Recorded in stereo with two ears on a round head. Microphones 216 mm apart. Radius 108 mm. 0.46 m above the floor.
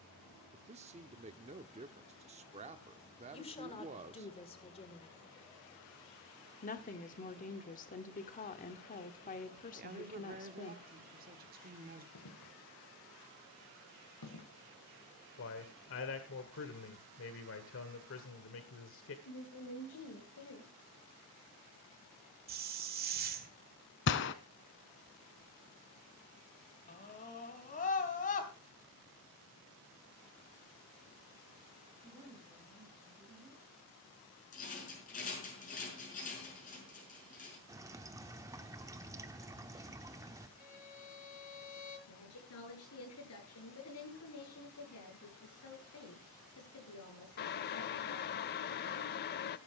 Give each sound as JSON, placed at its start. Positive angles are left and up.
{"t": 0.5, "sound": "a man speaking", "side_deg": -25, "distance_m": 0.7}
{"t": 3.3, "sound": "a woman speaking", "side_deg": 25, "distance_m": 1.9}
{"t": 6.6, "sound": "a woman speaking", "side_deg": 35, "distance_m": 1.1}
{"t": 9.8, "sound": "a woman speaking", "side_deg": -35, "distance_m": 1.4}
{"t": 12.2, "sound": "footsteps", "side_deg": 85, "distance_m": 5.5}
{"t": 15.4, "sound": "a man speaking", "side_deg": 55, "distance_m": 1.6}
{"t": 19.2, "sound": "a woman speaking", "side_deg": 60, "distance_m": 2.5}
{"t": 22.5, "sound": "a hiss", "side_deg": -40, "distance_m": 1.7}
{"t": 24.1, "sound": "a gunshot", "side_deg": 50, "distance_m": 1.0}
{"t": 26.9, "sound": "a scream", "side_deg": 30, "distance_m": 3.5}
{"t": 32.0, "sound": "a woman speaking", "side_deg": -15, "distance_m": 7.0}
{"t": 34.5, "sound": "a rattle", "side_deg": 35, "distance_m": 5.5}
{"t": 37.7, "sound": "dripping", "side_deg": -10, "distance_m": 0.9}
{"t": 40.6, "sound": "a violin", "side_deg": 35, "distance_m": 9.5}
{"t": 42.1, "sound": "a woman speaking", "side_deg": 65, "distance_m": 8.0}
{"t": 47.4, "sound": "boiling", "side_deg": 40, "distance_m": 0.6}